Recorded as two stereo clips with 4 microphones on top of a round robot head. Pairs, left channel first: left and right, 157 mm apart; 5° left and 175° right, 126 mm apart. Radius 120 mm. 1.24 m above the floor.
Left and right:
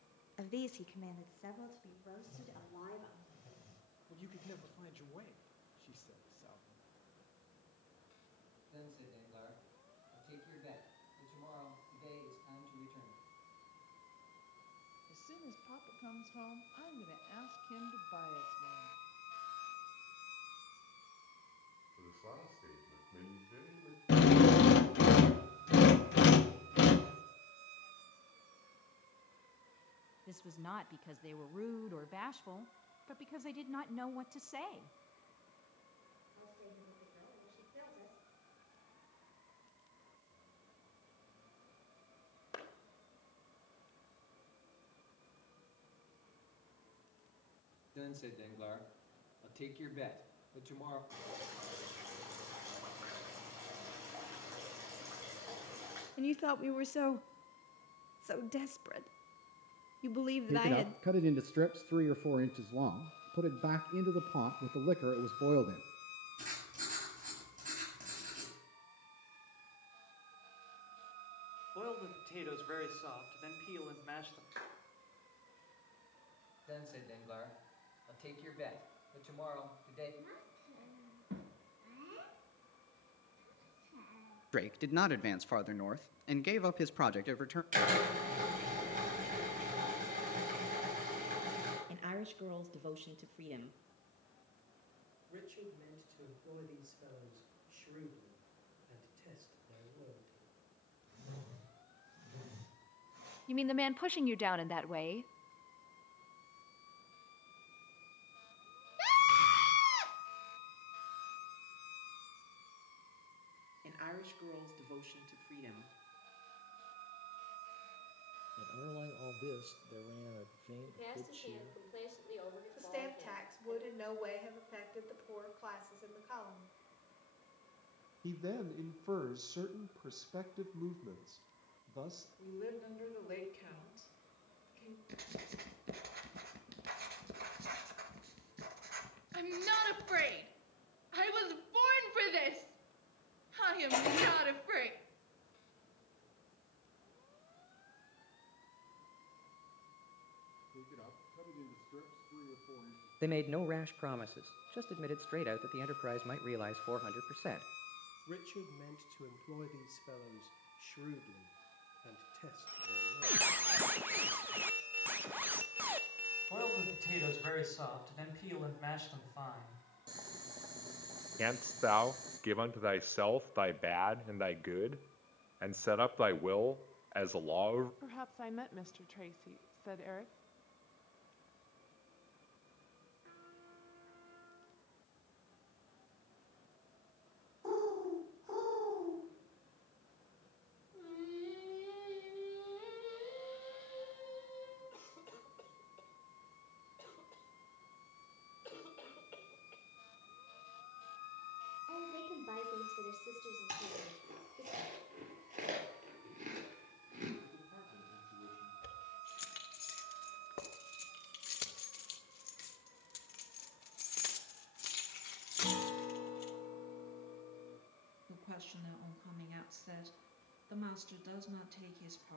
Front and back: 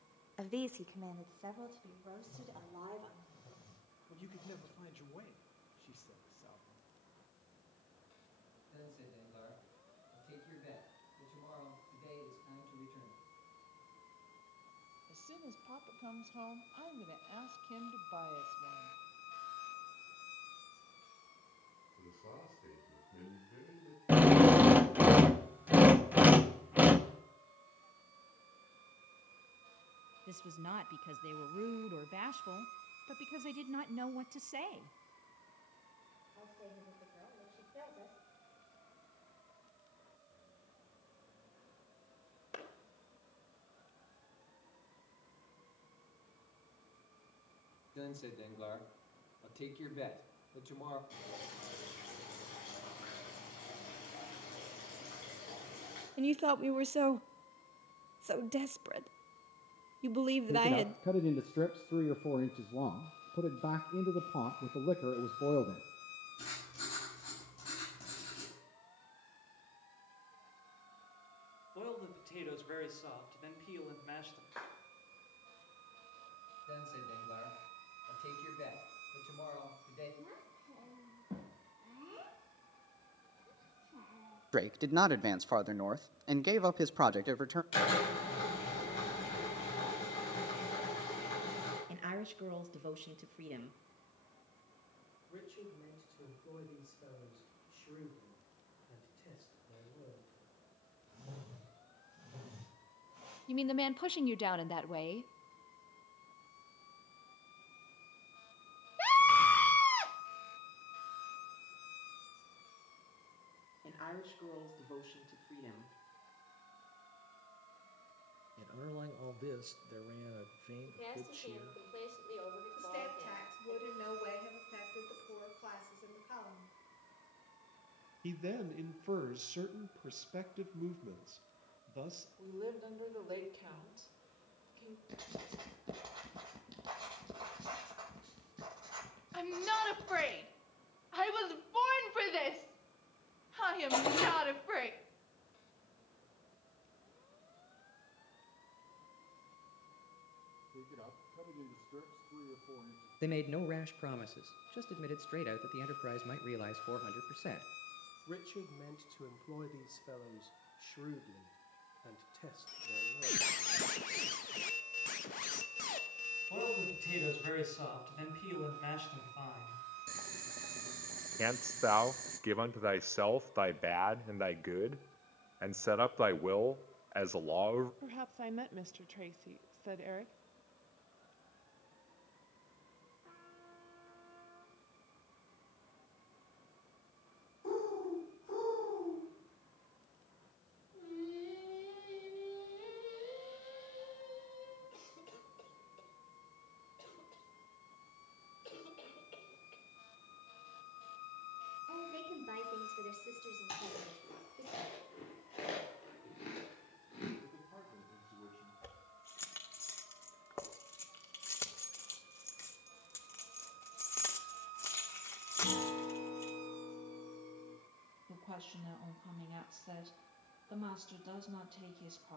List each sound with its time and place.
0.4 s a woman speaking: 85° left, 0.7 m; by 3.2 s 140° left, 4 m
2.2 s a whoosh: 55° left, 2.5 m
4.1 s a man speaking: 40° left, 2 m
8.7 s a man speaking: 30° right, 8 m
15.1 s a woman speaking: 145° left, 1.3 m
22.0 s a man speaking: 10° right, 5 m
24.1 s a drill: 110° left, 1.1 m
30.3 s a woman speaking: 175° right, 0.5 m
36.4 s a woman speaking: 100° right, 6 m
42.5 s a clap: 25° left, 4 m
48.0 s a man speaking: 45° left, 2.5 m
51.1 s dripping: 15° right, 8.5 m
56.2 s a woman speaking: 140° left, 0.5 m
60.5 s a man speaking: 60° right, 0.5 m
66.4 s writing: 50° right, 8 m
71.8 s a man speaking: 10° left, 3 m
74.5 s a clap: 85° right, 5.5 m
76.7 s a man speaking: 5° left, 6.5 m
80.2 s a child speaking: 110° right, 1.6 m
84.5 s a man speaking: 120° left, 0.5 m
87.7 s a drill: 55° right, 7 m
91.9 s a woman speaking: 145° right, 1.4 m
95.3 s a man speaking: 55° right, 4.5 m
101.1 s a whoosh: 115° right, 5.5 m
103.5 s a woman speaking: 15° left, 0.6 m
109.0 s a scream: 80° left, 0.7 m
113.8 s a woman speaking: 65° right, 2.5 m
118.6 s a man speaking: 150° right, 0.7 m
120.9 s a woman speaking: 40° left, 4 m
122.8 s a woman speaking: 5° right, 5 m
128.2 s a man speaking: 160° right, 1.4 m
132.4 s a woman speaking: 135° left, 3.5 m
135.1 s writing: 115° right, 1.8 m
139.3 s a shout: 90° right, 1.3 m
143.9 s tearing paper: 50° left, 2.5 m
150.7 s a man speaking: 145° left, 2.5 m
153.2 s a man speaking: 10° right, 0.7 m
158.3 s a man speaking: 55° left, 1.6 m
162.7 s a squeak: 15° right, 0.6 m
166.5 s a man speaking: 20° left, 7.5 m
170.1 s boiling: 160° right, 1.0 m
171.4 s a man speaking: 145° right, 0.6 m
178.0 s a woman speaking: 175° left, 0.5 m
183.2 s a trumpet: 105° right, 4 m
187.6 s a bird: 25° right, 7.5 m
190.9 s singing: 10° left, 9 m
194.9 s a cough: 15° left, 4 m
201.9 s a woman speaking: 160° right, 3.5 m
203.7 s chewing: 50° right, 4 m
207.4 s a man speaking: 85° right, 3 m
208.8 s keys jangling: 75° left, 2 m
215.6 s a guitar: 20° right, 9 m
218.3 s a woman speaking: 120° right, 1.9 m